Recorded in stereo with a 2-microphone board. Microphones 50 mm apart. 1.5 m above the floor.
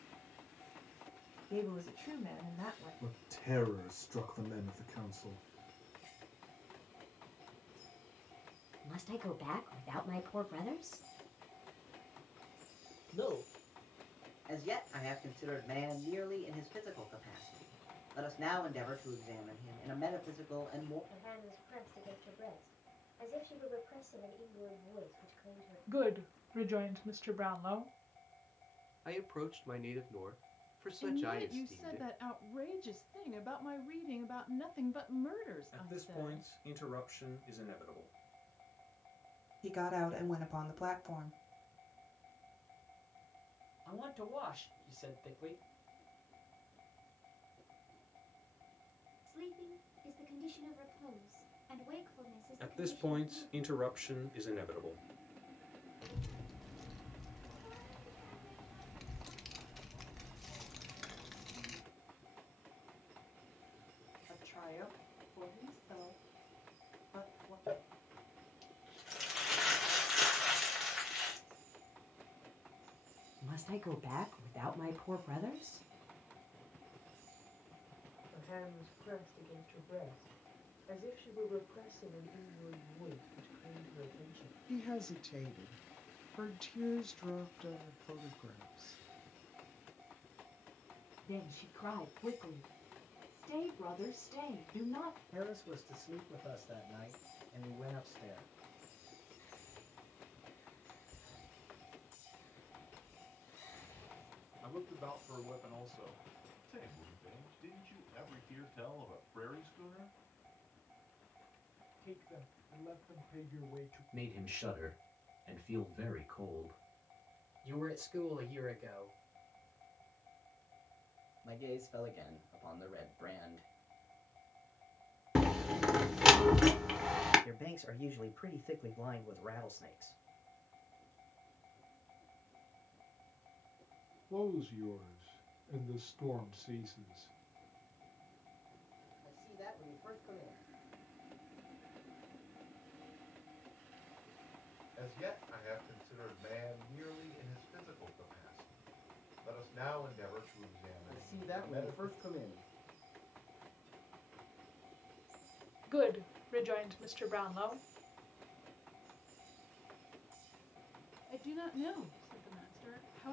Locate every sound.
1.5 s a woman speaking: 25° left (ahead or behind), 1.1 m
3.0 s a man speaking: 80° left, 1.6 m
8.8 s a woman speaking: 5° left (ahead or behind), 0.9 m
13.1 s a man speaking: 75° left (ahead or behind), 0.7 m
14.5 s a man speaking: 25° left (ahead or behind), 1.9 m
21.1 s a woman speaking: 80° left, 1.6 m
25.9 s a woman speaking: 60° right (ahead or behind), 0.7 m
29.1 s a man speaking: 10° right (ahead or behind), 0.5 m
31.0 s a woman speaking: 20° left (ahead or behind), 0.6 m
35.7 s a man speaking: 75° left (ahead or behind), 1.0 m
39.6 s a woman speaking: centre (ahead or behind), 0.7 m
43.9 s a man speaking: 10° left (ahead or behind), 1.5 m
49.3 s a woman speaking: 10° right (ahead or behind), 1.0 m
52.6 s a man speaking: 15° right (ahead or behind), 0.6 m
56.0 s a child speaking: centre (ahead or behind), 0.6 m
64.3 s a woman speaking: 75° left (ahead or behind), 1.2 m
67.7 s crumpling: 5° right (ahead or behind), 1.0 m
73.4 s a woman speaking: 45° right (ahead or behind), 0.5 m
78.3 s a woman speaking: 30° left (ahead or behind), 1.9 m
84.7 s a woman speaking: 10° left (ahead or behind), 0.5 m
91.3 s a woman speaking: 75° left (ahead or behind), 1.0 m
95.3 s a man speaking: 5° right (ahead or behind), 0.9 m
99.4 s whispering: 50° left (ahead or behind), 1.5 m
104.6 s a man speaking: centre (ahead or behind), 1.1 m
106.7 s a man speaking: 15° left (ahead or behind), 1.7 m
112.0 s a man speaking: 40° left (ahead or behind), 1.9 m
114.1 s a man speaking: 30° right (ahead or behind), 1.0 m
117.6 s a man speaking: 20° right (ahead or behind), 1.4 m
121.4 s a man speaking: 80° left, 1.3 m
125.3 s a door slam: 10° right (ahead or behind), 0.6 m
127.5 s a man speaking: 45° left (ahead or behind), 0.7 m
134.3 s a man speaking: 15° right (ahead or behind), 1.0 m
139.2 s a man speaking: 85° left, 1.4 m
145.0 s a man speaking: 30° left (ahead or behind), 1.9 m
151.1 s a man speaking: 50° left (ahead or behind), 0.9 m
155.9 s a woman speaking: 10° right (ahead or behind), 0.7 m
161.3 s a woman speaking: 15° left (ahead or behind), 0.7 m